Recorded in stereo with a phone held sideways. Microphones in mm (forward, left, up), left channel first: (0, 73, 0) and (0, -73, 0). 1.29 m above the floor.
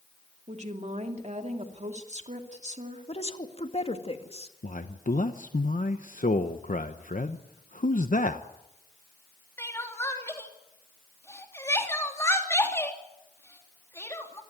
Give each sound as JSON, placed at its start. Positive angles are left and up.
{"t": 0.5, "sound": "a woman speaking", "side_deg": -50, "distance_m": 2.5}
{"t": 3.1, "sound": "a woman speaking", "side_deg": 45, "distance_m": 2.0}
{"t": 4.6, "sound": "a man speaking", "side_deg": 65, "distance_m": 1.1}
{"t": 9.6, "sound": "crying", "side_deg": 20, "distance_m": 3.0}